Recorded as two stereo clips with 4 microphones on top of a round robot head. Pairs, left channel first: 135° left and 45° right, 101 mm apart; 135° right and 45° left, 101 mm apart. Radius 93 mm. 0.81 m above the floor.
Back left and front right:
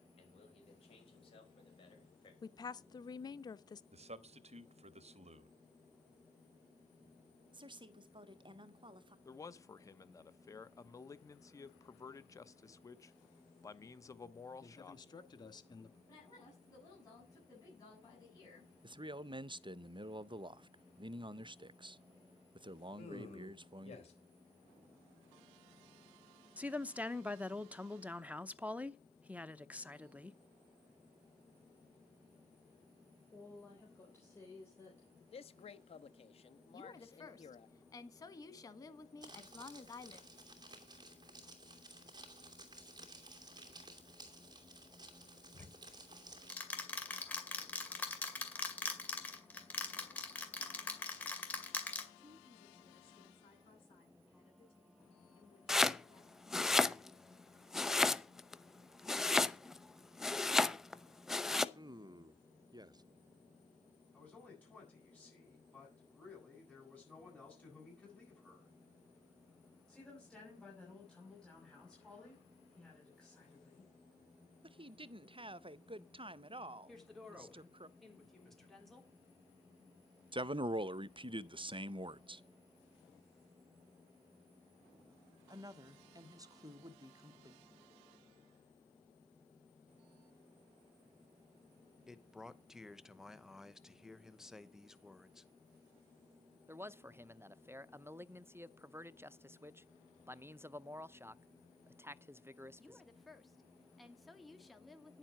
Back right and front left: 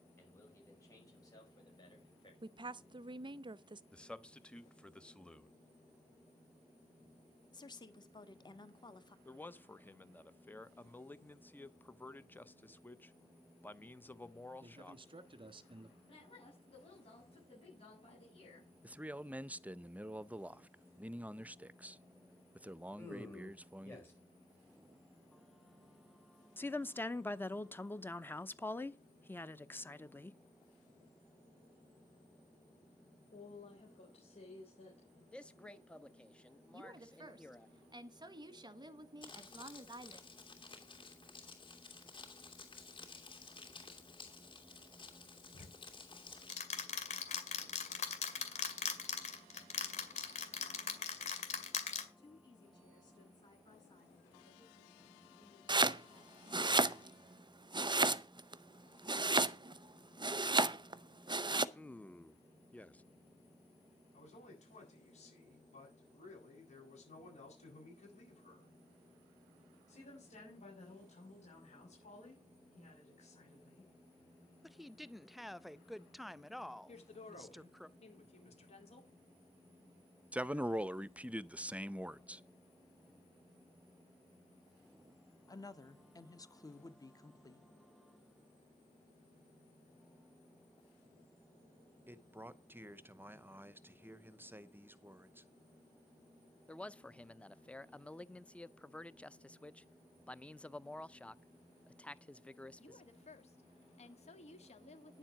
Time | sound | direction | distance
0.2 | a man speaking | 160° left | 6 m
2.4 | a woman speaking | 85° left | 0.6 m
3.9 | a man speaking | 55° right | 1.0 m
7.5 | a woman speaking | 85° right | 1.5 m
9.2 | a man speaking | 165° left | 1.0 m
14.6 | a man speaking | 85° left | 1.4 m
16.1 | a woman speaking | 170° right | 7 m
18.8 | a man speaking | 25° right | 0.6 m
23.0 | a man speaking | 155° left | 4 m
26.6 | a woman speaking | 100° right | 0.9 m
33.3 | a woman speaking | 160° right | 3.5 m
35.3 | a man speaking | 145° left | 1.3 m
36.7 | a woman speaking | 85° left | 1.5 m
39.2 | crumpling | 95° right | 3 m
45.5 | ticking | 150° right | 2 m
52.2 | a woman speaking | 175° left | 9 m
55.7 | chopping | 40° left | 0.8 m
61.8 | a man speaking | 65° right | 0.8 m
64.1 | a man speaking | 150° right | 8 m
69.9 | a woman speaking | 145° right | 6.5 m
74.6 | a woman speaking | 40° right | 0.7 m
76.9 | a woman speaking | 140° right | 3 m
80.3 | a man speaking | 30° right | 0.6 m
85.5 | a woman speaking | 90° right | 1.1 m
92.1 | a man speaking | 30° left | 0.9 m
96.7 | a man speaking | 70° right | 0.6 m
102.8 | a woman speaking | 135° right | 1.7 m